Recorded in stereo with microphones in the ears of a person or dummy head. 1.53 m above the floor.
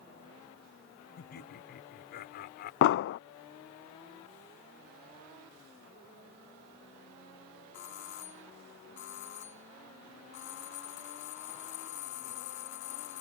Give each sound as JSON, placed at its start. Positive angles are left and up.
{"t": 1.2, "sound": "laughter", "side_deg": 50}
{"t": 2.8, "sound": "an explosion", "side_deg": 60}
{"t": 7.7, "sound": "a doorbell", "side_deg": 50}